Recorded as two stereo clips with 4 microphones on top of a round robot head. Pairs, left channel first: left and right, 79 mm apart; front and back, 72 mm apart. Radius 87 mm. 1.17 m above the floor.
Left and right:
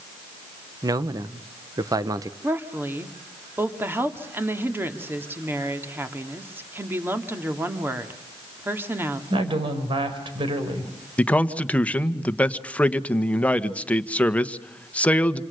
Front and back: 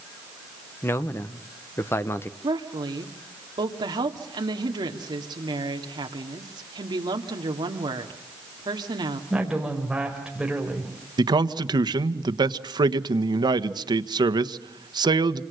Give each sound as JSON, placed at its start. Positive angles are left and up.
{"t": 0.8, "sound": "a man speaking", "azimuth_deg": -55, "distance_m": 1.1}
{"t": 2.4, "sound": "a woman speaking", "azimuth_deg": -155, "distance_m": 2.5}
{"t": 9.3, "sound": "a woman speaking", "azimuth_deg": -100, "distance_m": 4.5}
{"t": 11.2, "sound": "a man speaking", "azimuth_deg": 165, "distance_m": 1.4}